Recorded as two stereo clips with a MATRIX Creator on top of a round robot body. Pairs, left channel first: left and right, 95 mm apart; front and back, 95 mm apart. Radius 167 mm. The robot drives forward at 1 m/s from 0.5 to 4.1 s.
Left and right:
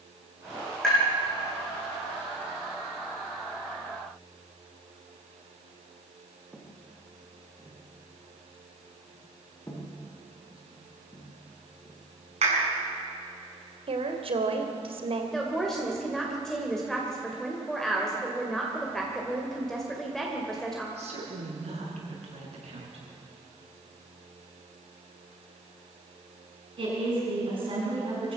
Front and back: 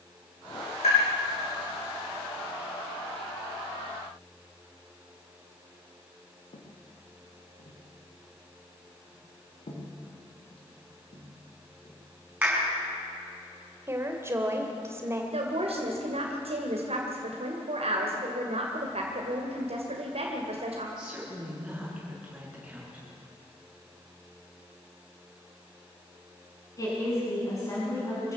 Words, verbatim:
Error, joy, dismay. The abortionist could not continue this practice for twenty-four hours if it were not for the fact that women come desperately begging for such op- Certainly not, replied the captain. It is the assembly of the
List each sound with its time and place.
0.8 s tapping: 5° left, 9.5 m
6.5 s footsteps: 5° right, 5 m; by 11.9 s 35° left, 8 m
12.4 s a clap: 100° right, 6.5 m
13.9 s a woman speaking: 115° right, 2.5 m
15.3 s a woman speaking: 175° left, 2.5 m
21.0 s a woman speaking: 100° right, 8 m
26.8 s a woman speaking: 55° right, 8.5 m